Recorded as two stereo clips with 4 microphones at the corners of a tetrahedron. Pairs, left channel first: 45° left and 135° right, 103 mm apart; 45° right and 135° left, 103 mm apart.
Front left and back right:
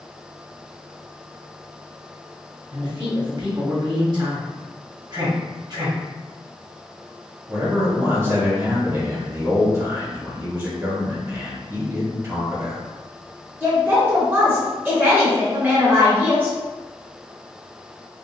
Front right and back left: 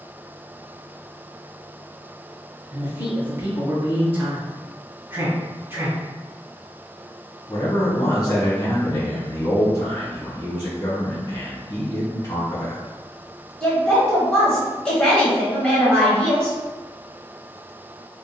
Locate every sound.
2.7 s a man speaking: 165° right, 1.5 m
7.5 s a man speaking: 75° right, 1.5 m
13.6 s a woman speaking: 105° right, 0.9 m